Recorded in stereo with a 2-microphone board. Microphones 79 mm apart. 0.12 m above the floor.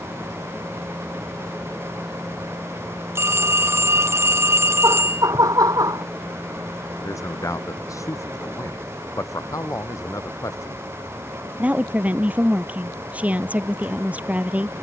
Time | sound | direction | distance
3.1 | a phone ringing | 35° right (ahead or behind) | ?
4.8 | laughter | 50° right (ahead or behind) | ?
7.0 | a man speaking | 45° left (ahead or behind) | ?
11.6 | a woman speaking | 20° right (ahead or behind) | ?